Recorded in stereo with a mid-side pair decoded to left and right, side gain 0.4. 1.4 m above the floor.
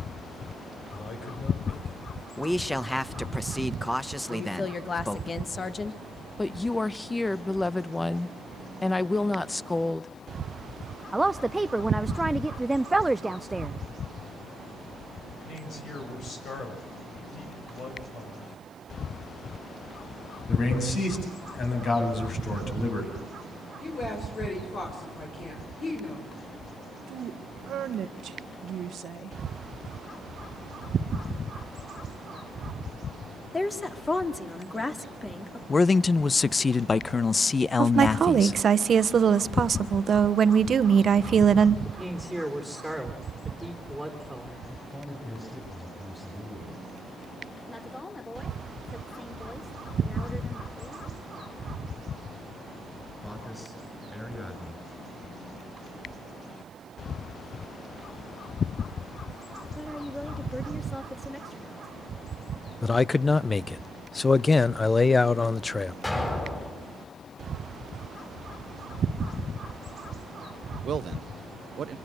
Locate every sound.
0.9 s a man speaking: 65° left, 6 m
2.4 s a man speaking: 15° left, 1.3 m
4.3 s a woman speaking: 45° left, 1.8 m
6.4 s a woman speaking: 25° left, 0.9 m
11.1 s a woman speaking: 10° right, 0.6 m
15.3 s a man speaking: 70° left, 7.5 m
20.5 s a man speaking: 60° left, 9 m
23.8 s a woman speaking: 55° left, 6 m
27.1 s a woman speaking: 70° right, 1.3 m
33.5 s a woman speaking: 30° left, 2.5 m
35.7 s a man speaking: 35° left, 0.6 m
37.8 s a woman speaking: 50° right, 1.2 m
41.9 s a man speaking: 5° left, 4 m
44.7 s a man speaking: 10° left, 6 m
47.7 s a woman speaking: 20° left, 5 m
53.2 s a man speaking: 10° left, 8 m
59.7 s a woman speaking: 15° left, 2 m
62.8 s a man speaking: 30° left, 0.8 m
66.0 s an explosion: 25° left, 9.5 m
70.8 s a man speaking: 60° right, 0.9 m